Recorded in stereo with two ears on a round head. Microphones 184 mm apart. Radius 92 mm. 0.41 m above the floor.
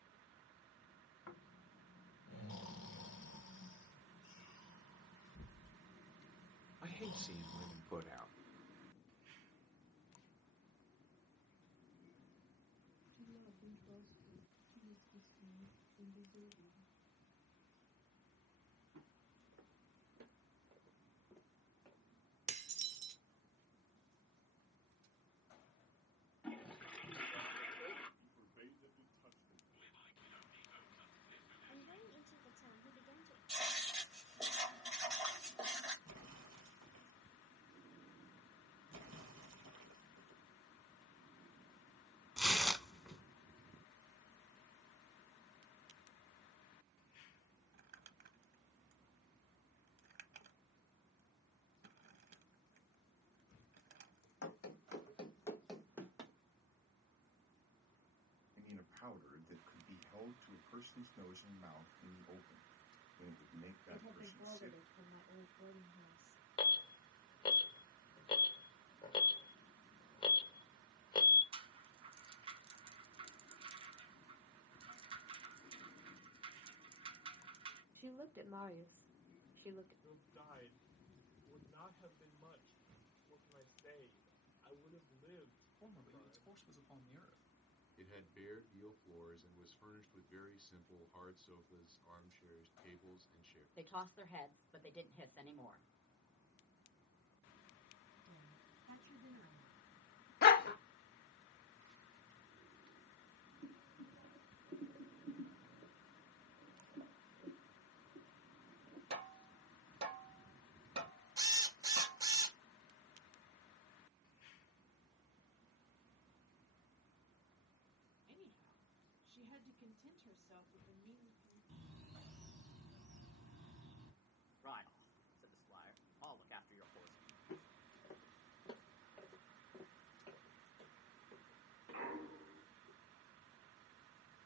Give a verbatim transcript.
I hate seeing women put out. Powder that could be held to a person's nose and mouth in the open, and it would make that person sick. From my old boarding house. She looked at Marius. She looked at Bill died. Would not have been much. What can I say? I would have lived. Formerly, its force was upon the earth. It had bare deal floors and was furnished with very simple, hard sofas, armchairs, tables, and chairs. They tossed their heads, but they didn't hiss anymore. That's your dinner. She had to content herself with the mean. Right off, said the squire. I'll look after your horse.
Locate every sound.
1.3 s snoring: 60° left (ahead or behind), 1.2 m
6.8 s a man speaking: 5° right (ahead or behind), 0.7 m
13.1 s a woman speaking: 15° right (ahead or behind), 1.9 m
18.9 s footsteps: 75° right (ahead or behind), 1.6 m; by 22.0 s 15° left (ahead or behind), 1.5 m
22.5 s dishes clattering: 35° right (ahead or behind), 0.5 m
26.4 s a toilet flushing: 5° left (ahead or behind), 0.7 m
28.2 s a man speaking: 15° right (ahead or behind), 2 m
29.7 s whispering: 25° left (ahead or behind), 0.9 m
31.7 s a woman speaking: 30° left (ahead or behind), 1.1 m
33.5 s writing: 5° right (ahead or behind), 1.8 m
36.0 s an explosion: 65° right (ahead or behind), 2.5 m
42.4 s tearing paper: centre (ahead or behind), 0.6 m
47.7 s crumpling: 55° right (ahead or behind), 0.8 m
54.4 s running footsteps: 55° left (ahead or behind), 1.5 m; by 56.3 s 20° right (ahead or behind), 1.5 m
58.6 s a man speaking: 15° right (ahead or behind), 1.9 m
63.9 s a woman speaking: 45° right (ahead or behind), 1.8 m
66.6 s an alarm: 25° left (ahead or behind), 0.9 m
71.5 s a rattle: 25° right (ahead or behind), 0.6 m
78.0 s a woman speaking: 10° right (ahead or behind), 0.9 m
80.0 s a man speaking: 10° left (ahead or behind), 1.0 m
85.8 s a man speaking: centre (ahead or behind), 2 m
88.0 s a man speaking: 5° left (ahead or behind), 1.2 m
93.8 s a woman speaking: 5° left (ahead or behind), 1.0 m
98.2 s a woman speaking: 60° right (ahead or behind), 3.5 m
100.4 s a dog barking: 50° left (ahead or behind), 0.5 m
103.6 s boiling: 35° right (ahead or behind), 0.8 m
109.1 s tapping: 30° right (ahead or behind), 3 m
111.4 s a drill: 20° right (ahead or behind), 0.8 m
118.3 s a woman speaking: 30° right (ahead or behind), 2 m
121.7 s a bird: 40° right (ahead or behind), 3.5 m
124.6 s a man speaking: 15° left (ahead or behind), 0.7 m
127.5 s footsteps: 50° left (ahead or behind), 1.3 m; by 132.9 s 45° right (ahead or behind), 2.5 m
131.9 s a clunk: 65° right (ahead or behind), 2 m